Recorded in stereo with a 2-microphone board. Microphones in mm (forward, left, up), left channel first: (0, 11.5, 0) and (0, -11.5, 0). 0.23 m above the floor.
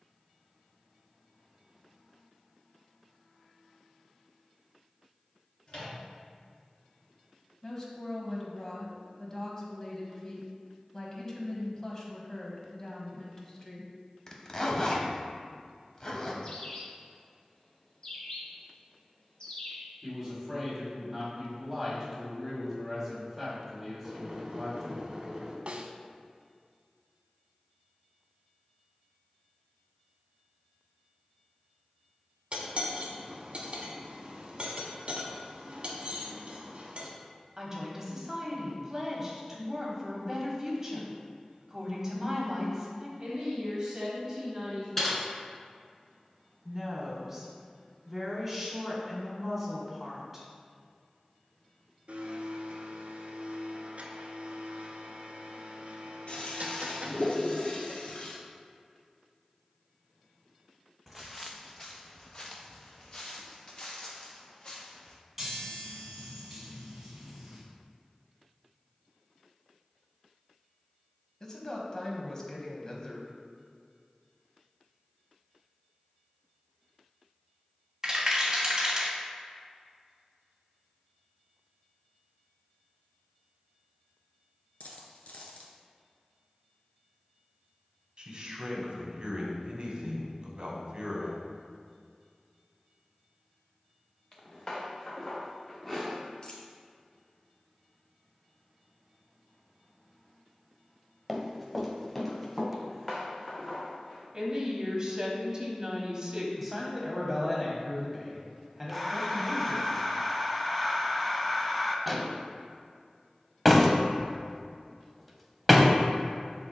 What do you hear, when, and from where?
5.7 s a microwave: 35° left (ahead or behind), 2 m
7.6 s a woman speaking: 25° left (ahead or behind), 1.2 m
14.3 s a zipper: 25° left (ahead or behind), 0.9 m
16.4 s a bird: 35° left (ahead or behind), 1.2 m
20.0 s a man speaking: 5° right (ahead or behind), 1.7 m
24.0 s boiling: 30° right (ahead or behind), 1.1 m
25.7 s a snare drum: 55° right (ahead or behind), 0.5 m
32.5 s cutlery clinking: 50° right (ahead or behind), 1.0 m
37.6 s a woman speaking: 20° right (ahead or behind), 1.4 m
43.2 s a woman speaking: 30° right (ahead or behind), 1.9 m
45.0 s typing on a keyboard: 5° left (ahead or behind), 2 m
46.6 s a woman speaking: centre (ahead or behind), 1.7 m
52.1 s a blender: 70° right (ahead or behind), 0.7 m
56.3 s a toilet flushing: 55° left (ahead or behind), 1.3 m
61.1 s footsteps: 10° left (ahead or behind), 0.7 m; by 65.2 s 40° left (ahead or behind), 3 m
65.4 s a chime: 10° right (ahead or behind), 2 m
71.4 s a woman speaking: 30° left (ahead or behind), 1.1 m
78.0 s a rattle: 25° right (ahead or behind), 2 m
84.8 s a dropped coin: 75° left (ahead or behind), 1.1 m
88.2 s a man speaking: 45° right (ahead or behind), 1.2 m
94.3 s footsteps: 45° left (ahead or behind), 1.7 m; by 96.3 s 10° left (ahead or behind), 1.7 m
96.4 s a dropped coin: 30° left (ahead or behind), 1.1 m
101.3 s running footsteps: centre (ahead or behind), 1.6 m; by 102.6 s 15° left (ahead or behind), 3.5 m
102.7 s footsteps: 15° right (ahead or behind), 0.7 m; by 104.2 s 15° left (ahead or behind), 2.5 m
104.3 s a woman speaking: 30° right (ahead or behind), 1.1 m
106.6 s a man speaking: 5° right (ahead or behind), 1.5 m
108.9 s breathing: 5° left (ahead or behind), 0.6 m
112.1 s an explosion: 5° left (ahead or behind), 0.6 m
113.7 s a door slam: centre (ahead or behind), 0.7 m